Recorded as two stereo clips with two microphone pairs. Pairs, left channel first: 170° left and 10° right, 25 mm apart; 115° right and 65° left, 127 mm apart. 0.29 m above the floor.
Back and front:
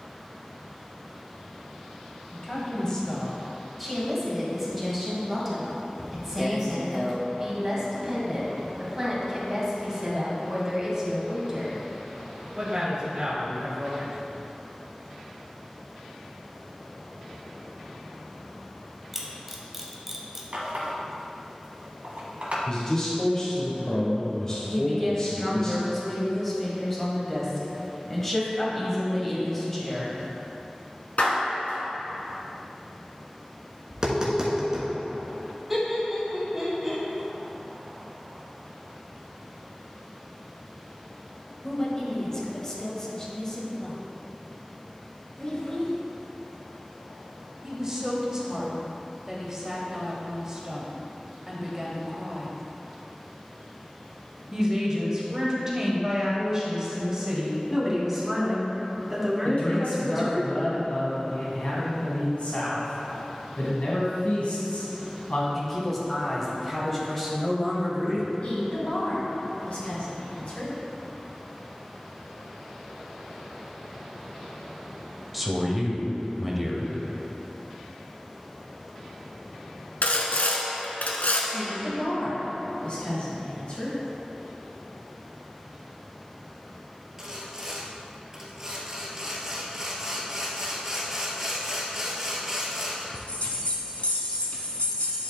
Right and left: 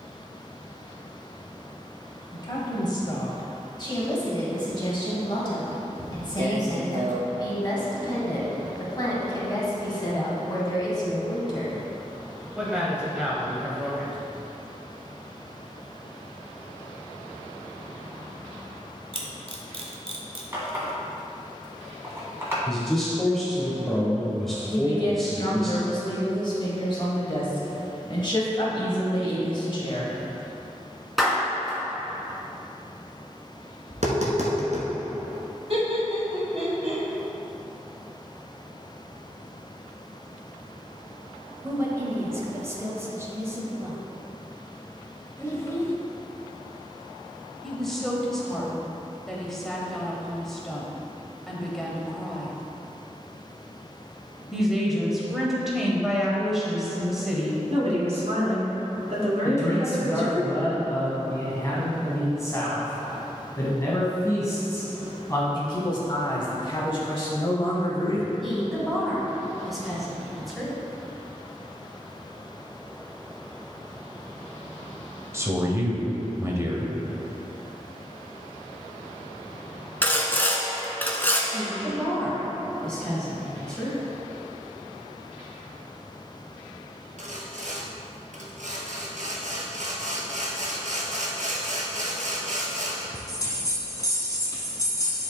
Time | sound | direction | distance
2.3 | a woman speaking | 140° right | 1.2 m
3.8 | a woman speaking | 95° right | 1.8 m
6.0 | footsteps | 65° left | 1.9 m
7.4 | a woman speaking | 70° right | 1.8 m
12.6 | a man speaking | 10° right | 1.3 m
19.1 | a camera shutter | 65° left | 0.9 m
20.5 | a running tap | straight ahead | 1.5 m
22.7 | a man speaking | 160° left | 1.1 m
24.7 | a woman speaking | 115° right | 1.6 m
31.2 | a clap | 155° left | 1.9 m
33.9 | tapping | 55° left | 1.3 m
35.7 | laughter | 65° left | 1.6 m
41.6 | a woman speaking | 115° left | 1.0 m
45.4 | a child speaking | 160° right | 0.7 m
47.6 | a woman speaking | 30° right | 1.1 m
54.5 | a woman speaking | 15° right | 1.3 m
57.7 | a woman speaking | 70° left | 1.9 m
59.4 | a man speaking | 175° right | 1.7 m
65.5 | a man speaking | 110° right | 1.2 m
68.4 | a woman speaking | 155° left | 2.0 m
75.3 | a man speaking | 60° left | 0.9 m
80.0 | sawing | 170° left | 0.8 m
81.5 | a woman speaking | 165° left | 1.2 m
87.2 | sawing | 60° left | 1.2 m
93.1 | a bell | 175° right | 1.1 m